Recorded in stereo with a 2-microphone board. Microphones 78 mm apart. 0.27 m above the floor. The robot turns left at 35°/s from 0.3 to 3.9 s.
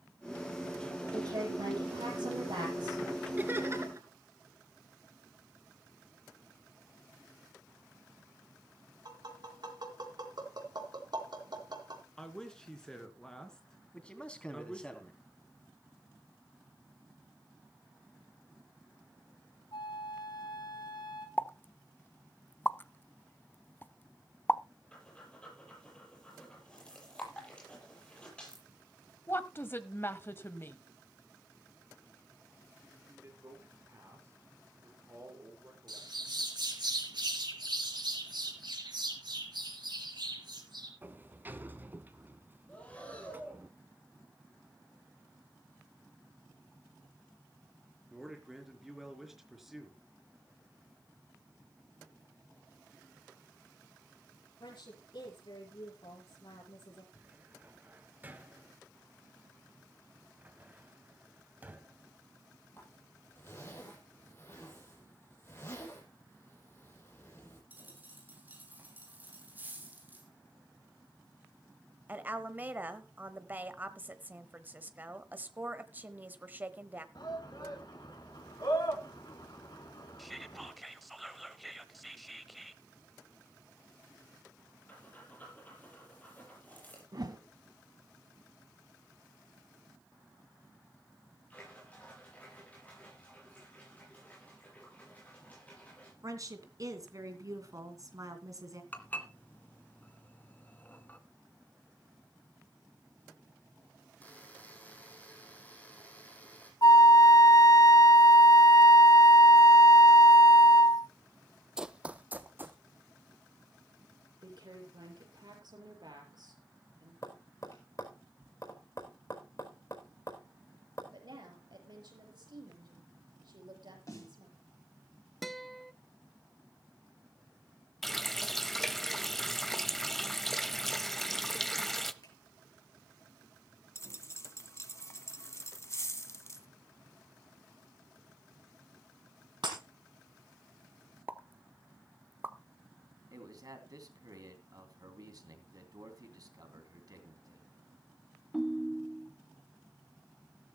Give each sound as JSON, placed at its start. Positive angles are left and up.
{"t": 1.1, "sound": "a woman speaking", "azimuth_deg": -55, "distance_m": 9.5}
{"t": 3.4, "sound": "laughter", "side_deg": -25, "distance_m": 3.5}
{"t": 9.1, "sound": "tapping", "side_deg": -70, "distance_m": 3.5}
{"t": 12.2, "sound": "a man speaking", "side_deg": 10, "distance_m": 3.0}
{"t": 13.9, "sound": "a man speaking", "side_deg": 15, "distance_m": 3.0}
{"t": 19.7, "sound": "a flute", "side_deg": 75, "distance_m": 1.9}
{"t": 21.4, "sound": "a pop", "side_deg": 25, "distance_m": 0.5}
{"t": 24.9, "sound": "breathing", "side_deg": 15, "distance_m": 8.0}
{"t": 29.3, "sound": "a woman speaking", "side_deg": 30, "distance_m": 1.1}
{"t": 33.1, "sound": "a man speaking", "side_deg": -35, "distance_m": 6.0}
{"t": 35.9, "sound": "a bird", "side_deg": -75, "distance_m": 4.5}
{"t": 41.0, "sound": "a sliding door", "side_deg": -25, "distance_m": 1.0}
{"t": 42.7, "sound": "breathing", "side_deg": 20, "distance_m": 4.0}
{"t": 48.1, "sound": "a man speaking", "side_deg": -5, "distance_m": 4.0}
{"t": 54.6, "sound": "a woman speaking", "side_deg": 75, "distance_m": 5.5}
{"t": 57.1, "sound": "a cupboard door", "side_deg": -25, "distance_m": 1.9}
{"t": 62.8, "sound": "a zipper", "side_deg": 30, "distance_m": 8.5}
{"t": 67.7, "sound": "a dropped coin", "side_deg": -25, "distance_m": 6.5}
{"t": 72.1, "sound": "a woman speaking", "side_deg": -25, "distance_m": 1.0}
{"t": 77.2, "sound": "a shout", "side_deg": 70, "distance_m": 3.5}
{"t": 80.2, "sound": "whispering", "side_deg": 0, "distance_m": 1.2}
{"t": 84.9, "sound": "breathing", "side_deg": 20, "distance_m": 6.0}
{"t": 87.1, "sound": "a whoosh", "side_deg": -60, "distance_m": 1.7}
{"t": 91.5, "sound": "a splash", "side_deg": 20, "distance_m": 9.5}
{"t": 96.2, "sound": "a woman speaking", "side_deg": -50, "distance_m": 2.5}
{"t": 98.9, "sound": "dishes clattering", "side_deg": 25, "distance_m": 2.0}
{"t": 104.2, "sound": "a buzzer", "side_deg": 20, "distance_m": 4.0}
{"t": 106.8, "sound": "a flute", "side_deg": 55, "distance_m": 0.6}
{"t": 111.8, "sound": "running footsteps", "side_deg": -10, "distance_m": 0.6}
{"t": 114.4, "sound": "a woman speaking", "side_deg": -65, "distance_m": 6.0}
{"t": 117.2, "sound": "tapping", "side_deg": 45, "distance_m": 4.5}
{"t": 121.1, "sound": "a woman speaking", "side_deg": -75, "distance_m": 6.5}
{"t": 124.1, "sound": "a snare drum", "side_deg": 45, "distance_m": 2.5}
{"t": 125.4, "sound": "a guitar", "side_deg": 0, "distance_m": 0.7}
{"t": 128.0, "sound": "a running tap", "side_deg": 5, "distance_m": 0.7}
{"t": 132.2, "sound": "a finger snap", "side_deg": 60, "distance_m": 4.5}
{"t": 133.9, "sound": "a dropped coin", "side_deg": 40, "distance_m": 0.9}
{"t": 139.6, "sound": "breaking glass", "side_deg": -80, "distance_m": 4.0}
{"t": 141.3, "sound": "a pop", "side_deg": -25, "distance_m": 0.6}
{"t": 143.3, "sound": "a man speaking", "side_deg": -55, "distance_m": 2.5}
{"t": 148.5, "sound": "a ringtone", "side_deg": 0, "distance_m": 0.9}